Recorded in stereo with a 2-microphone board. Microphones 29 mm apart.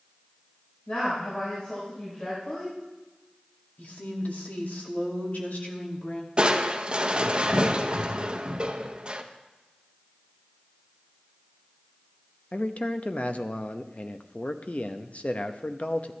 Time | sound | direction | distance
0.9 | a woman speaking | 50° left (ahead or behind) | 3.5 m
3.8 | a woman speaking | 70° left (ahead or behind) | 2.0 m
6.4 | crushing | 35° right (ahead or behind) | 0.7 m
12.5 | a man speaking | 50° left (ahead or behind) | 0.7 m